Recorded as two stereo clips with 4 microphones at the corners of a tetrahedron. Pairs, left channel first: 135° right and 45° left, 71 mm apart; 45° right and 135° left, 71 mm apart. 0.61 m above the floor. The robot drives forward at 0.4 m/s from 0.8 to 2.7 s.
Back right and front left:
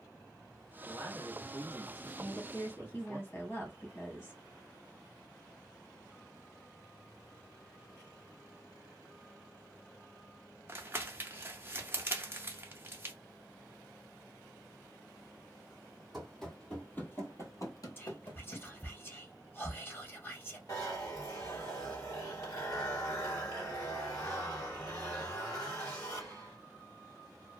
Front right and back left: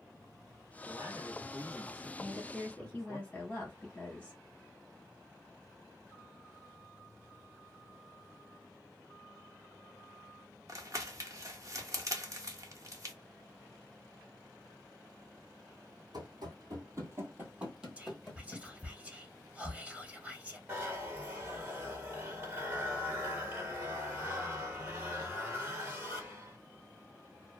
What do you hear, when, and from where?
0.8 s a man speaking: 60° left, 1.3 m; by 3.2 s 105° left, 1.2 m
2.2 s a woman speaking: 85° right, 1.0 m; by 4.4 s 105° right, 1.0 m
10.7 s crumpling: 100° left, 0.6 m
16.1 s running footsteps: 140° left, 1.2 m; by 18.7 s 120° right, 1.3 m
18.0 s whispering: 170° right, 0.7 m
20.7 s a zipper: 165° right, 1.7 m